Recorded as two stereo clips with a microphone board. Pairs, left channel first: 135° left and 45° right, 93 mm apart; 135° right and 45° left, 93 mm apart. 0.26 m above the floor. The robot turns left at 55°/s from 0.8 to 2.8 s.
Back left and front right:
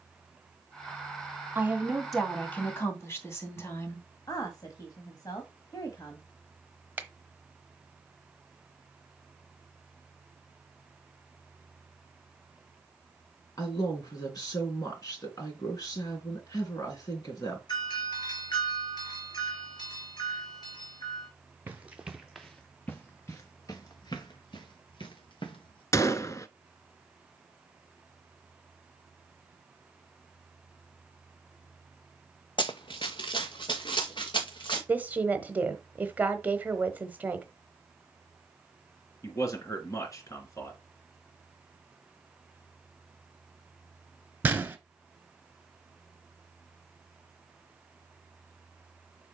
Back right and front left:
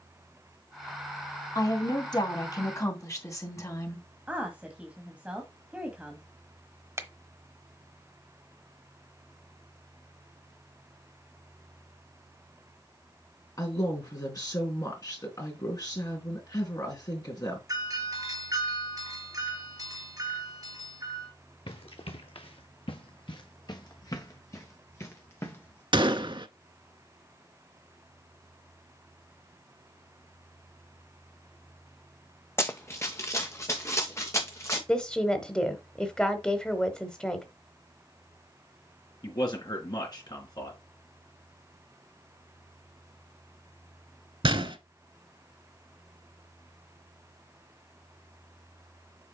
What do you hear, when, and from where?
1.6 s a woman speaking: 105° right, 2 m; by 4.0 s 175° right, 2 m
4.3 s a woman speaking: 115° left, 1.4 m
7.0 s a finger snap: 10° left, 1.0 m
13.6 s a man speaking: straight behind, 3.5 m
17.7 s a doorbell: 95° left, 5.5 m
21.7 s running footsteps: 115° right, 1.3 m; by 25.8 s 160° left, 2.5 m
25.9 s a gunshot: 80° left, 0.6 m
32.6 s running footsteps: 165° left, 0.8 m
34.9 s a woman speaking: 75° right, 1.0 m
39.2 s a man speaking: 175° right, 3 m
44.4 s a gunshot: 25° left, 1.0 m